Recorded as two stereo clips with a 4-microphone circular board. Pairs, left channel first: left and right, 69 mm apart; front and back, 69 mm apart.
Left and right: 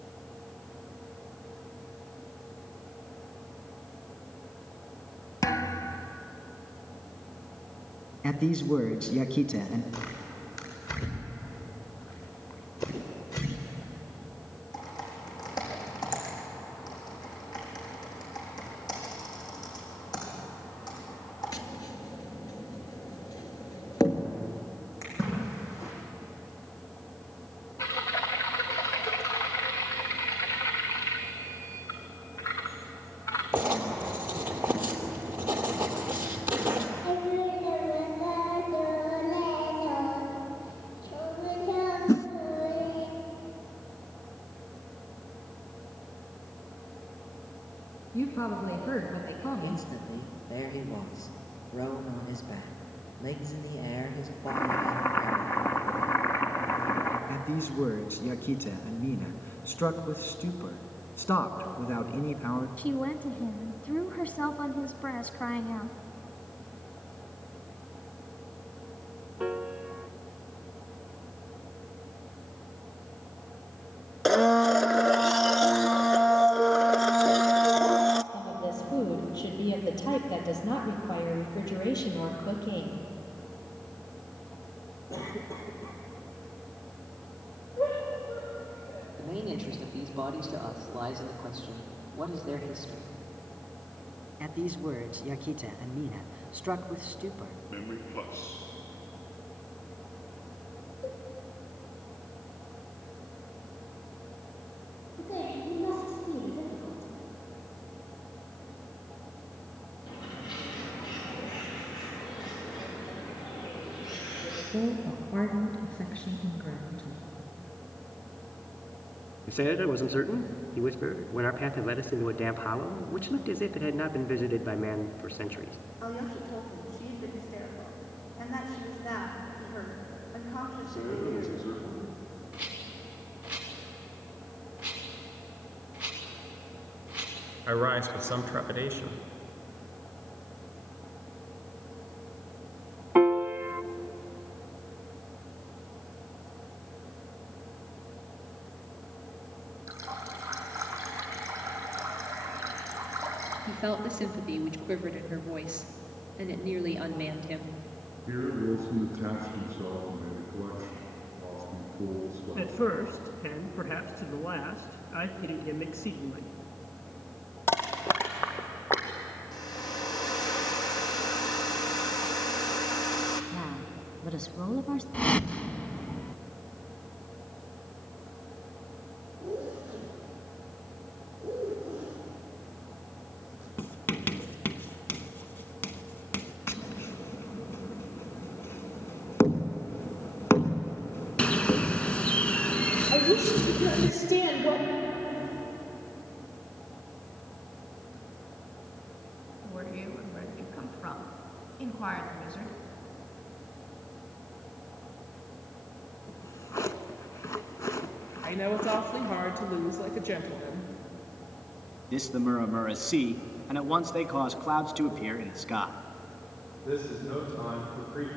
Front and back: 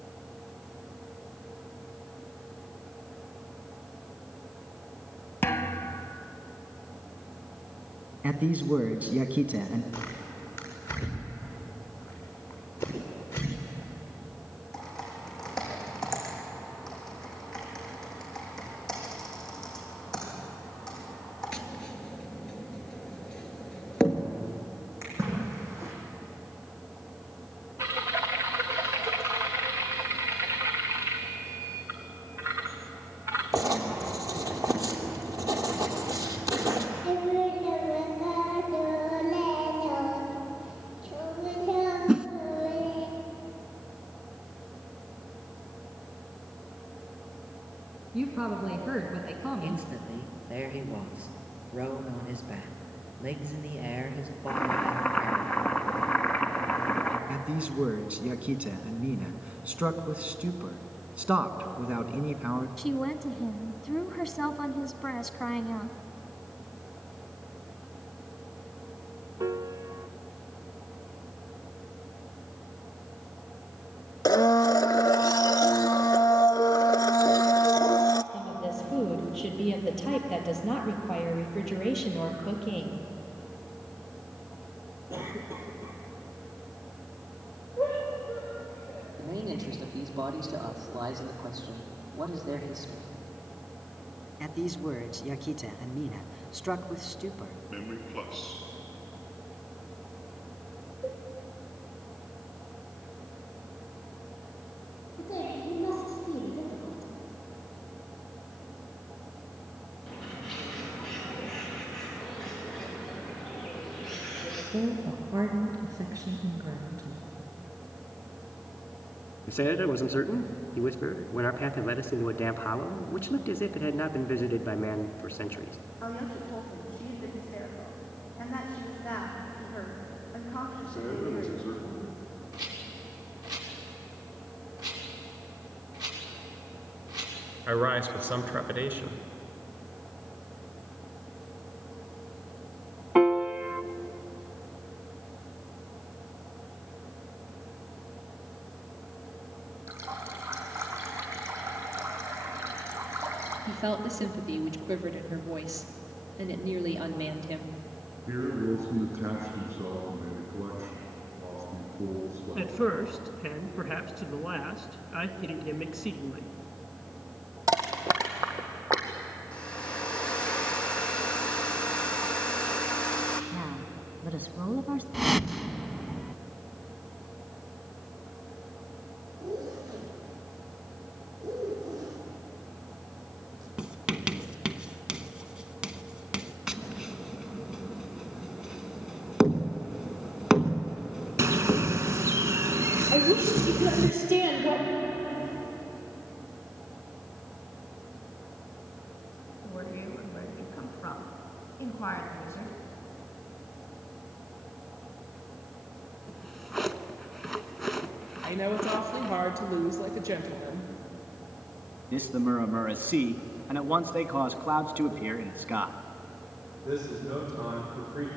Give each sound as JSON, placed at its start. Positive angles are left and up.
{"t": 5.4, "sound": "a thud", "azimuth_deg": 60, "distance_m": 1.0}
{"t": 8.2, "sound": "a man speaking", "azimuth_deg": 150, "distance_m": 1.1}
{"t": 9.9, "sound": "tearing paper", "azimuth_deg": 55, "distance_m": 8.0}
{"t": 14.7, "sound": "typing on a keyboard", "azimuth_deg": 80, "distance_m": 6.5}
{"t": 21.5, "sound": "tapping", "azimuth_deg": 75, "distance_m": 2.0}
{"t": 25.0, "sound": "a splash", "azimuth_deg": 135, "distance_m": 7.5}
{"t": 27.8, "sound": "typing on a keyboard", "azimuth_deg": 130, "distance_m": 3.0}
{"t": 33.5, "sound": "writing", "azimuth_deg": -150, "distance_m": 3.0}
{"t": 37.0, "sound": "singing", "azimuth_deg": 105, "distance_m": 6.0}
{"t": 42.1, "sound": "a whoosh", "azimuth_deg": 105, "distance_m": 0.6}
{"t": 48.1, "sound": "a woman speaking", "azimuth_deg": 105, "distance_m": 2.0}
{"t": 49.6, "sound": "a man speaking", "azimuth_deg": 110, "distance_m": 3.0}
{"t": 54.5, "sound": "boiling", "azimuth_deg": 70, "distance_m": 1.6}
{"t": 57.3, "sound": "a man speaking", "azimuth_deg": 120, "distance_m": 1.7}
{"t": 62.8, "sound": "a woman speaking", "azimuth_deg": 80, "distance_m": 1.2}
{"t": 69.4, "sound": "a piano", "azimuth_deg": -165, "distance_m": 0.8}
{"t": 74.2, "sound": "a blender", "azimuth_deg": 0, "distance_m": 0.6}
{"t": 78.3, "sound": "a woman speaking", "azimuth_deg": 85, "distance_m": 5.0}
{"t": 85.1, "sound": "a cough", "azimuth_deg": 130, "distance_m": 4.0}
{"t": 87.8, "sound": "a shout", "azimuth_deg": 80, "distance_m": 9.5}
{"t": 89.2, "sound": "a man speaking", "azimuth_deg": -165, "distance_m": 5.0}
{"t": 94.4, "sound": "a man speaking", "azimuth_deg": -105, "distance_m": 1.0}
{"t": 97.7, "sound": "a man speaking", "azimuth_deg": 85, "distance_m": 1.9}
{"t": 101.0, "sound": "a cowbell", "azimuth_deg": 125, "distance_m": 5.5}
{"t": 105.2, "sound": "a woman speaking", "azimuth_deg": 40, "distance_m": 9.0}
{"t": 110.1, "sound": "a bird", "azimuth_deg": 85, "distance_m": 9.0}
{"t": 114.7, "sound": "a woman speaking", "azimuth_deg": 160, "distance_m": 3.0}
{"t": 119.5, "sound": "a man speaking", "azimuth_deg": 45, "distance_m": 1.4}
{"t": 126.0, "sound": "a woman speaking", "azimuth_deg": 70, "distance_m": 8.5}
{"t": 130.8, "sound": "a man speaking", "azimuth_deg": 70, "distance_m": 6.5}
{"t": 132.5, "sound": "a rattle", "azimuth_deg": -160, "distance_m": 7.5}
{"t": 137.7, "sound": "a man speaking", "azimuth_deg": -130, "distance_m": 2.0}
{"t": 143.2, "sound": "a piano", "azimuth_deg": -120, "distance_m": 0.7}
{"t": 149.9, "sound": "a running tap", "azimuth_deg": -135, "distance_m": 5.0}
{"t": 153.7, "sound": "a woman speaking", "azimuth_deg": -160, "distance_m": 2.5}
{"t": 158.3, "sound": "a man speaking", "azimuth_deg": -140, "distance_m": 9.0}
{"t": 162.6, "sound": "a man speaking", "azimuth_deg": 100, "distance_m": 1.9}
{"t": 167.7, "sound": "crushing", "azimuth_deg": 145, "distance_m": 2.0}
{"t": 169.5, "sound": "a hair dryer", "azimuth_deg": 75, "distance_m": 2.0}
{"t": 173.5, "sound": "a woman speaking", "azimuth_deg": 150, "distance_m": 1.5}
{"t": 175.1, "sound": "a whoosh", "azimuth_deg": 95, "distance_m": 0.7}
{"t": 179.4, "sound": "a zipper", "azimuth_deg": -155, "distance_m": 4.5}
{"t": 183.8, "sound": "writing", "azimuth_deg": 115, "distance_m": 0.8}
{"t": 186.7, "sound": "tapping", "azimuth_deg": 105, "distance_m": 1.3}
{"t": 191.4, "sound": "a bird", "azimuth_deg": 155, "distance_m": 0.9}
{"t": 193.1, "sound": "a woman speaking", "azimuth_deg": 130, "distance_m": 5.0}
{"t": 199.6, "sound": "a woman speaking", "azimuth_deg": 25, "distance_m": 2.0}
{"t": 206.3, "sound": "a drawer", "azimuth_deg": 85, "distance_m": 1.0}
{"t": 208.4, "sound": "a woman speaking", "azimuth_deg": 150, "distance_m": 3.5}
{"t": 212.1, "sound": "a man speaking", "azimuth_deg": -170, "distance_m": 1.3}
{"t": 216.8, "sound": "a man speaking", "azimuth_deg": 160, "distance_m": 9.0}